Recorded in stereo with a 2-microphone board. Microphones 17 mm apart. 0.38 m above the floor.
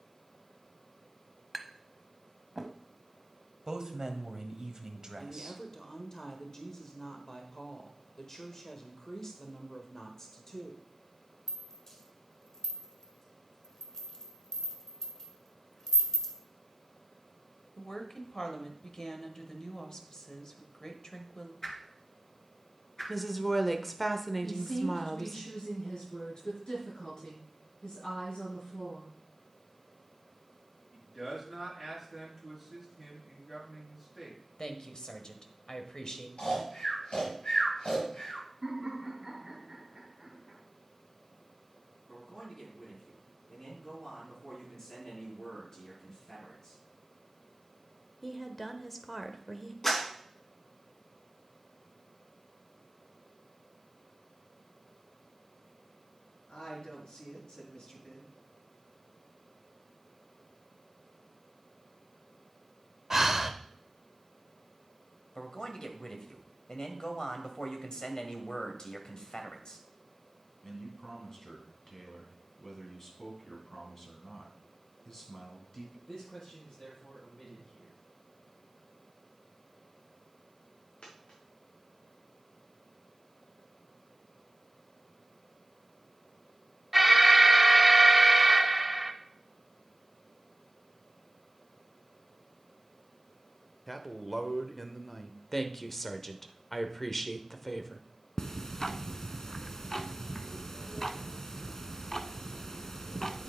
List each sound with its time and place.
1.5 s tapping: centre (ahead or behind), 0.9 m
3.7 s a man speaking: 40° right (ahead or behind), 1.6 m
5.2 s a woman speaking: 35° left (ahead or behind), 1.2 m
11.5 s a rattle: 35° left (ahead or behind), 1.9 m
17.8 s a woman speaking: 40° left (ahead or behind), 1.3 m
21.6 s a whoosh: 30° left (ahead or behind), 3 m
23.1 s a woman speaking: 15° left (ahead or behind), 0.8 m
24.4 s a woman speaking: 65° left (ahead or behind), 4.5 m
30.9 s a man speaking: 5° left (ahead or behind), 5 m
34.6 s a woman speaking: 50° left (ahead or behind), 1.3 m
36.4 s snoring: 80° left, 6 m
38.6 s laughter: 30° right (ahead or behind), 2.5 m
42.1 s a man speaking: 30° left (ahead or behind), 6.5 m
48.2 s a woman speaking: 10° left (ahead or behind), 1.1 m
49.8 s a clap: 25° left (ahead or behind), 3.5 m
56.5 s a woman speaking: 75° left (ahead or behind), 4.5 m
63.1 s breathing: 30° right (ahead or behind), 0.7 m
65.3 s a man speaking: 55° left (ahead or behind), 1.8 m
70.6 s a man speaking: 30° left (ahead or behind), 2.5 m
76.1 s a man speaking: 40° left (ahead or behind), 6 m
81.0 s a dropped coin: 80° left, 3.5 m
86.9 s an alarm: 10° right (ahead or behind), 0.9 m
93.9 s a man speaking: 10° left (ahead or behind), 1.1 m
95.5 s a woman speaking: 20° left (ahead or behind), 0.8 m
98.4 s ticking: 35° left (ahead or behind), 0.6 m